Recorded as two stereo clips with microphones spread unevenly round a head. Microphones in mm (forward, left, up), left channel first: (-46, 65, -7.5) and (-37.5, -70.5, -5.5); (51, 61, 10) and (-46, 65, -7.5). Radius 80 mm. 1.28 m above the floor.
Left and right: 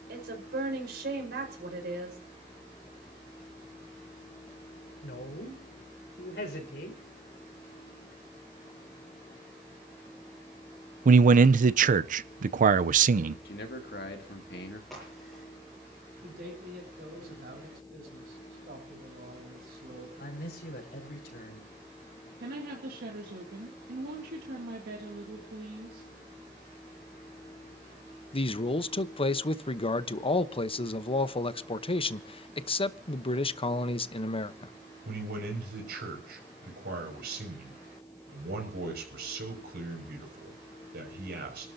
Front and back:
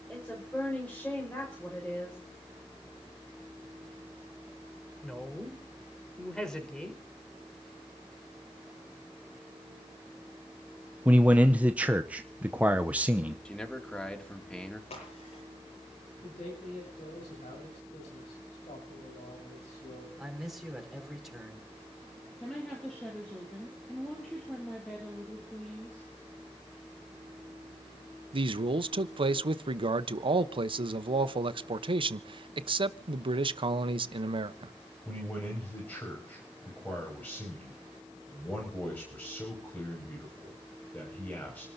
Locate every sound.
0.1 s a woman speaking: 80° right, 5 m
5.0 s a woman speaking: 80° left, 4.5 m
11.1 s a man speaking: 105° right, 0.6 m
13.4 s a man speaking: 80° left, 2.5 m
14.9 s a crack: 5° left, 9.5 m
16.2 s a man speaking: 50° right, 9 m
20.2 s a man speaking: 90° left, 5 m
22.4 s a woman speaking: 90° right, 2.5 m
28.3 s a man speaking: 145° left, 1.0 m
35.0 s a man speaking: 80° right, 6 m